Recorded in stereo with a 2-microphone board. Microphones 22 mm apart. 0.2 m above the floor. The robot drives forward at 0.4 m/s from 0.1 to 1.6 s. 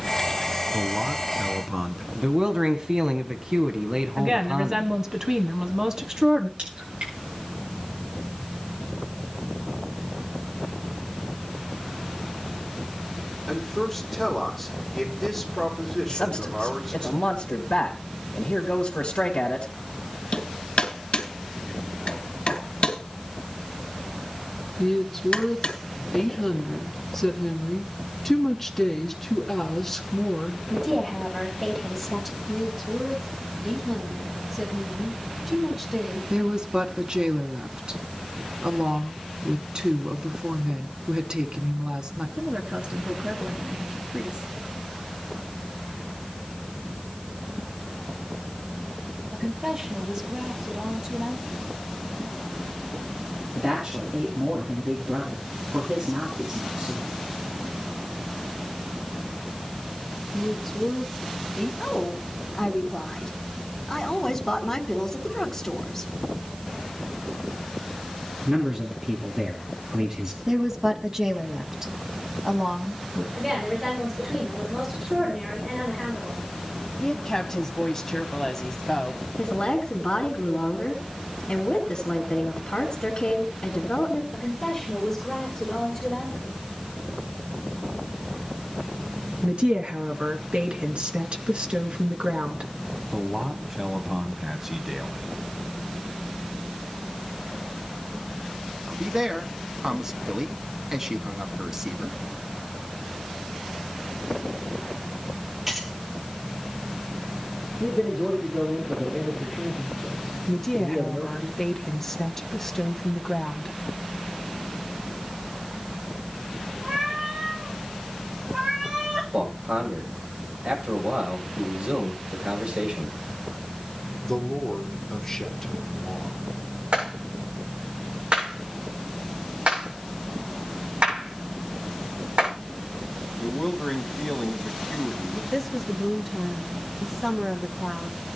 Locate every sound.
0.7 s a man speaking: 20° right (ahead or behind), 1.3 m; by 2.0 s 15° right (ahead or behind), 1.6 m
2.1 s a man speaking: 40° right (ahead or behind), 1.2 m
4.2 s a woman speaking: 30° right (ahead or behind), 1.2 m
6.6 s a crack: 70° right (ahead or behind), 6 m
13.5 s a man speaking: centre (ahead or behind), 6.5 m
16.1 s a man speaking: 55° left (ahead or behind), 2.5 m
20.3 s hammering: 60° left (ahead or behind), 2.5 m
24.8 s a woman speaking: 10° left (ahead or behind), 2.5 m
30.7 s a woman speaking: 10° right (ahead or behind), 7.5 m
32.5 s a woman speaking: 10° right (ahead or behind), 7.5 m
36.3 s a woman speaking: 40° right (ahead or behind), 1.8 m
42.4 s a woman speaking: 55° right (ahead or behind), 2.5 m
49.3 s a woman speaking: 35° right (ahead or behind), 4.5 m
53.5 s a woman speaking: 45° right (ahead or behind), 5.5 m
60.3 s a woman speaking: 5° left (ahead or behind), 4 m
61.8 s a woman speaking: 20° left (ahead or behind), 1.9 m
68.5 s a man speaking: 30° right (ahead or behind), 2.5 m
70.5 s a woman speaking: 25° right (ahead or behind), 1.6 m
73.3 s a woman speaking: 5° right (ahead or behind), 8.5 m
77.0 s a woman speaking: 15° left (ahead or behind), 1.3 m
79.4 s a woman speaking: 45° left (ahead or behind), 3 m
84.3 s a woman speaking: 5° left (ahead or behind), 6 m
89.4 s a woman speaking: 60° right (ahead or behind), 2.5 m
93.1 s a man speaking: 20° right (ahead or behind), 1.2 m
98.9 s a man speaking: 20° right (ahead or behind), 1.3 m
105.7 s keys jangling: 15° right (ahead or behind), 3.5 m
107.8 s a man speaking: 15° right (ahead or behind), 4.5 m
110.5 s a woman speaking: 15° left (ahead or behind), 1.0 m
116.8 s a cat meowing: 40° right (ahead or behind), 9.5 m
119.3 s a man speaking: 70° right (ahead or behind), 7.5 m
124.2 s a man speaking: 15° left (ahead or behind), 4 m
126.9 s a clap: 60° right (ahead or behind), 8.5 m
133.3 s a man speaking: 20° left (ahead or behind), 1.5 m
135.5 s a woman speaking: 5° right (ahead or behind), 1.1 m